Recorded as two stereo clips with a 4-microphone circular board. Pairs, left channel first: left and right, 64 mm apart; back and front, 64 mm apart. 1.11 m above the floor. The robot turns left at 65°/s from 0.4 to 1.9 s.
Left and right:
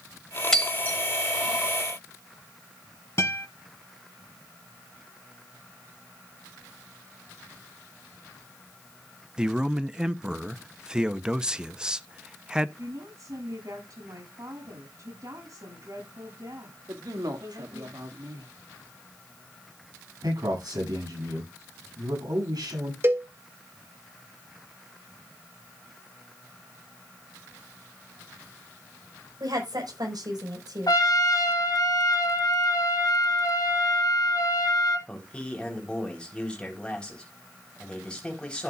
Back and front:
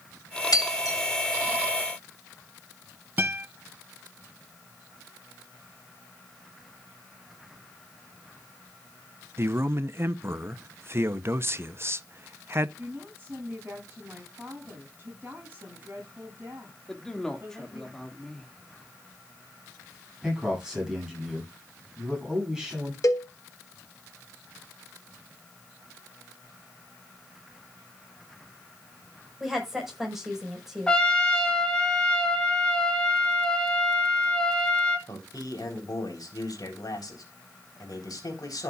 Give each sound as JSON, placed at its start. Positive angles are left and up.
{"t": 0.5, "sound": "breaking glass", "azimuth_deg": 170, "distance_m": 3.0}
{"t": 3.2, "sound": "a guitar", "azimuth_deg": 55, "distance_m": 1.6}
{"t": 9.4, "sound": "a man speaking", "azimuth_deg": -20, "distance_m": 0.7}
{"t": 12.8, "sound": "a woman speaking", "azimuth_deg": -60, "distance_m": 8.0}
{"t": 16.9, "sound": "a man speaking", "azimuth_deg": -100, "distance_m": 2.0}
{"t": 20.2, "sound": "a man speaking", "azimuth_deg": -80, "distance_m": 7.5}
{"t": 23.0, "sound": "a cowbell", "azimuth_deg": -145, "distance_m": 1.2}
{"t": 29.4, "sound": "a woman speaking", "azimuth_deg": -85, "distance_m": 5.0}
{"t": 30.9, "sound": "a trumpet", "azimuth_deg": 100, "distance_m": 2.5}
{"t": 35.1, "sound": "a man speaking", "azimuth_deg": 165, "distance_m": 4.0}